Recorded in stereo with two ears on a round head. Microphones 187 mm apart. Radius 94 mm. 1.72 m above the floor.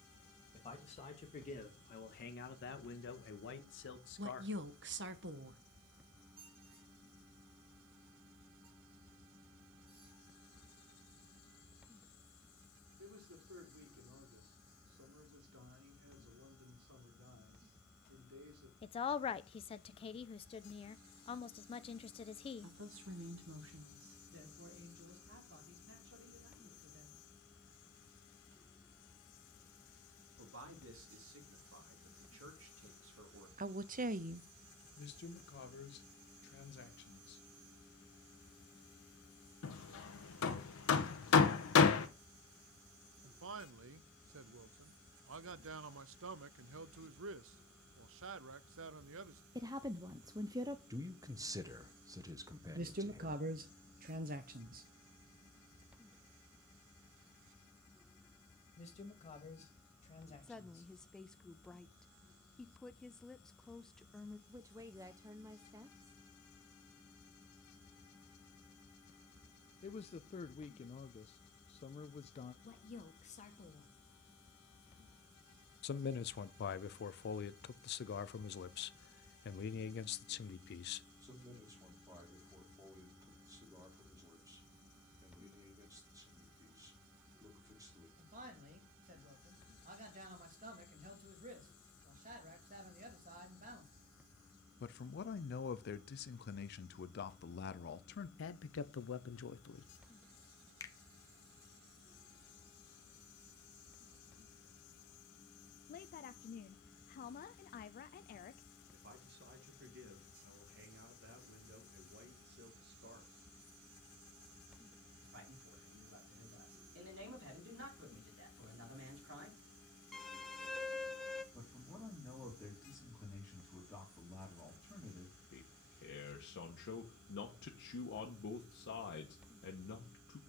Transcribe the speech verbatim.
If I decide to forgive, I will hang out of that window a white silk scarf. What yolks are for? It was the third week in August. Summer was dying as a London summer dies. In days of... It's all right, he said to Katie, who stood near, almost as much interested as he. Athos remained motionless. Then poor Angel was half bodies naturally united for them. For by this is signified that the church takes her order. I will tell you. Mister Micawber's transactions. Finally, said Wilson, I got down on my stomach and held to his wrist, while Shadrach sat on the other side. It happened once when Fyodor... Do you consider, said his companion, Mister Micawber's transactions. Mister Micawber's transactions. Suddenly his face grew bright. He put his lips close to Irma's... Which way did I turn my steps? It was the third week in August. Summer was done. What yolks are for? Some minutes went by before Folliot took the cigar from his lips and, leaning against the chimney-piece... Some minutes went by before Folliot took the cigar from his lips and, leaning against the chimney-piece, looked fixedly. Finally, said Wilson, I got down on my stomach and held to his wrist, while Shadrach sat on the other side and balanced. But from what I know of their disinclination to adopt the latter alternative... Dad picked up the weapon joyfully. Late that afternoon, Helma and Ivra and Eric... If I decide to forgive, I will hang out that window a white silk scarf. Fighting for it, and you're about to his last. In the name of heaven, do not put me to death for another man's crime. But from what I know of their disinclination to adopt the latter alternative... Take care, Sancho, not to chew on both sides, and not to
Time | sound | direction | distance
0.5 | a man speaking | 25° left (ahead or behind) | 1.8 m
4.2 | a woman speaking | 60° right (ahead or behind) | 1.1 m
6.4 | a squeak | 25° right (ahead or behind) | 5.5 m
13.0 | a man speaking | 80° right | 3.5 m
18.8 | a woman speaking | 25° left (ahead or behind) | 0.5 m
22.6 | a woman speaking | 75° right (ahead or behind) | 1.7 m
24.3 | a man speaking | 55° right (ahead or behind) | 4 m
30.4 | a man speaking | 75° right (ahead or behind) | 2.5 m
33.6 | a woman speaking | 40° right (ahead or behind) | 0.6 m
35.0 | a man speaking | 55° left (ahead or behind) | 1.9 m
39.6 | hammering | 75° left (ahead or behind) | 1.2 m
43.2 | a man speaking | 70° right (ahead or behind) | 0.5 m
49.5 | a woman speaking | 20° right (ahead or behind) | 0.6 m
50.9 | a man speaking | 15° right (ahead or behind) | 1.0 m
52.8 | a man speaking | 45° right (ahead or behind) | 0.6 m
58.8 | a man speaking | 30° left (ahead or behind) | 1.8 m
60.4 | a woman speaking | centre (ahead or behind) | 0.7 m
64.5 | a woman speaking | 15° right (ahead or behind) | 0.6 m
69.8 | a man speaking | 30° left (ahead or behind) | 0.7 m
72.6 | a woman speaking | 35° left (ahead or behind) | 1.3 m
75.8 | a man speaking | 50° left (ahead or behind) | 0.7 m
81.2 | a man speaking | 15° right (ahead or behind) | 3.5 m
88.2 | a man speaking | 40° right (ahead or behind) | 3 m
94.8 | a man speaking | 50° left (ahead or behind) | 0.7 m
98.4 | a man speaking | 65° left (ahead or behind) | 0.9 m
100.8 | a finger snap | 15° left (ahead or behind) | 0.8 m
105.9 | a woman speaking | 45° left (ahead or behind) | 0.5 m
108.9 | a man speaking | 50° right (ahead or behind) | 2.5 m
115.2 | a man speaking | 60° right (ahead or behind) | 5.5 m
120.1 | a violin | centre (ahead or behind) | 0.8 m
121.5 | a man speaking | centre (ahead or behind) | 3 m
125.5 | a man speaking | 60° left (ahead or behind) | 1.3 m